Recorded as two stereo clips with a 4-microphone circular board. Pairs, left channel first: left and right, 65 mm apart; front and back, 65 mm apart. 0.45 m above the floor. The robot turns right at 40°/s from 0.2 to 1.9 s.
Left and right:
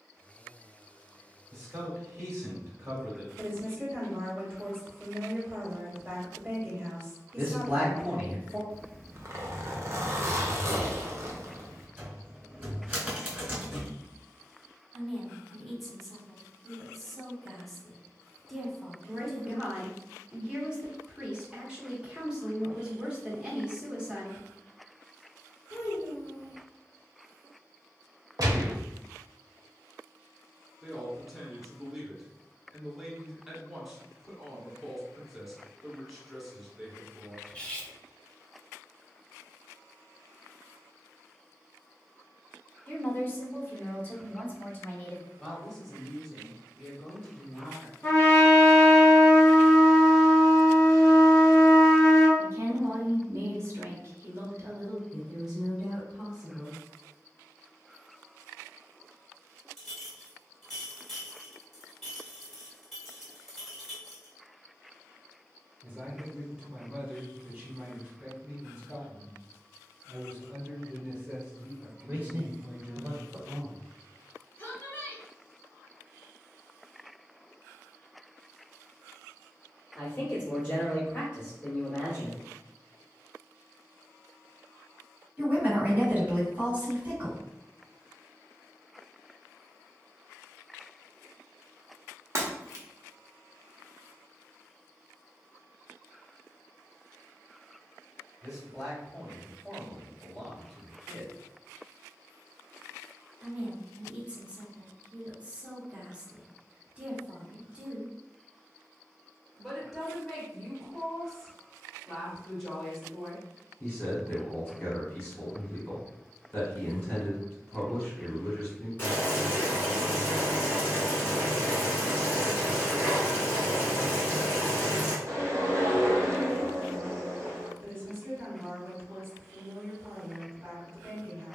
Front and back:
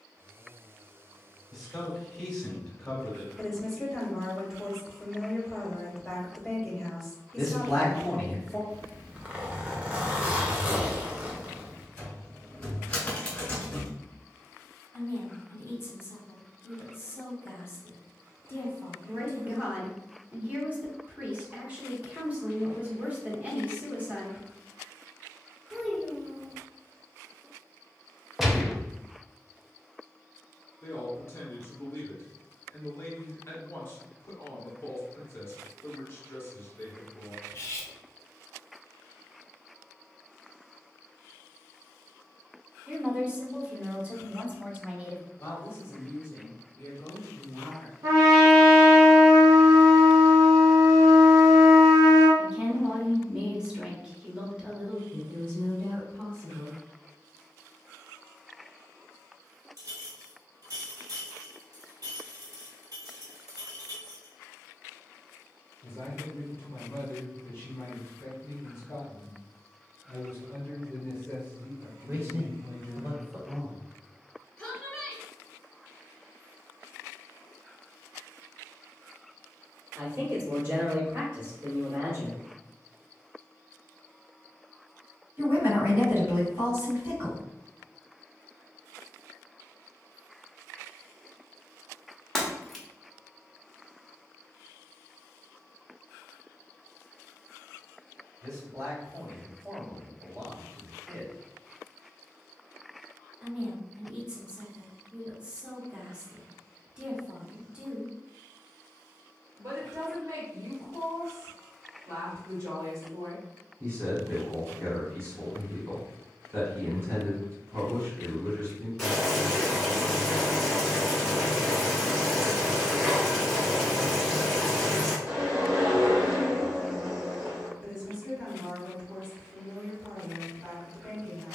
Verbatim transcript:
The scout hastened to cover the... But as Mister Dunbar went towards the familiar parlor at the back of the banking house... This black pony. For... A man could eat some supper. He was so ghastly. Dear father. Great God. And here was the priest actually counseling what was worse than any suicide. They all pretended to believe it, and the ladies at once put on the false princess the rich dresses they had worn. Your mother's simple funeral took me once more to my native. Wow, this is amusing. We are going to do water. And Kenway made his drink. He looked a little bit. There was no doubt possible. As I had written to my mother that she might expect me in Scotland, I was under the necessity of waiting for your love for all. Come to me! I think it's more generally practiced than you imagine. Your women are inevitably false and fickle. This black pony formerly belonged to the kid. A man can eat some supper. You look so ghastly. Dear father, do. But it doesn't make you cross, laughed the jolliest boy. He said they were altogether peaceful and legal, that he intended to publish a religious new book.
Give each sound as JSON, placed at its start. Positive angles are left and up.
{"t": 1.5, "sound": "a man speaking", "azimuth_deg": -90, "distance_m": 1.3}
{"t": 3.4, "sound": "a woman speaking", "azimuth_deg": -95, "distance_m": 1.2}
{"t": 7.4, "sound": "a man speaking", "azimuth_deg": -95, "distance_m": 0.7}
{"t": 8.7, "sound": "a zipper", "azimuth_deg": -115, "distance_m": 0.6}
{"t": 12.0, "sound": "a cupboard door", "azimuth_deg": -60, "distance_m": 1.5}
{"t": 14.9, "sound": "a woman speaking", "azimuth_deg": 0, "distance_m": 0.8}
{"t": 19.1, "sound": "a woman speaking", "azimuth_deg": -150, "distance_m": 1.0}
{"t": 25.7, "sound": "a child speaking", "azimuth_deg": 95, "distance_m": 0.8}
{"t": 28.4, "sound": "a gunshot", "azimuth_deg": -95, "distance_m": 0.6}
{"t": 30.8, "sound": "a man speaking", "azimuth_deg": -5, "distance_m": 1.1}
{"t": 37.5, "sound": "cutlery clinking", "azimuth_deg": 20, "distance_m": 0.6}
{"t": 42.9, "sound": "a woman speaking", "azimuth_deg": 130, "distance_m": 0.9}
{"t": 45.4, "sound": "a woman speaking", "azimuth_deg": -5, "distance_m": 0.8}
{"t": 48.0, "sound": "a trumpet", "azimuth_deg": 165, "distance_m": 1.2}
{"t": 52.4, "sound": "a woman speaking", "azimuth_deg": -110, "distance_m": 1.0}
{"t": 55.1, "sound": "a woman speaking", "azimuth_deg": -170, "distance_m": 1.7}
{"t": 59.8, "sound": "a clink", "azimuth_deg": 175, "distance_m": 1.6}
{"t": 65.8, "sound": "a man speaking", "azimuth_deg": -30, "distance_m": 1.5}
{"t": 72.1, "sound": "a man speaking", "azimuth_deg": -145, "distance_m": 1.2}
{"t": 74.6, "sound": "a woman speaking", "azimuth_deg": 70, "distance_m": 1.3}
{"t": 80.0, "sound": "a man speaking", "azimuth_deg": 140, "distance_m": 1.2}
{"t": 85.4, "sound": "a woman speaking", "azimuth_deg": -145, "distance_m": 1.6}
{"t": 92.3, "sound": "breaking glass", "azimuth_deg": -85, "distance_m": 0.8}
{"t": 98.4, "sound": "a man speaking", "azimuth_deg": 180, "distance_m": 1.8}
{"t": 103.4, "sound": "a woman speaking", "azimuth_deg": -130, "distance_m": 0.9}
{"t": 109.6, "sound": "a woman speaking", "azimuth_deg": 180, "distance_m": 1.5}
{"t": 113.8, "sound": "a man speaking", "azimuth_deg": 155, "distance_m": 1.7}
{"t": 119.0, "sound": "boiling", "azimuth_deg": 90, "distance_m": 1.5}
{"t": 125.3, "sound": "a whoosh", "azimuth_deg": -115, "distance_m": 1.7}
{"t": 127.8, "sound": "a woman speaking", "azimuth_deg": -115, "distance_m": 1.9}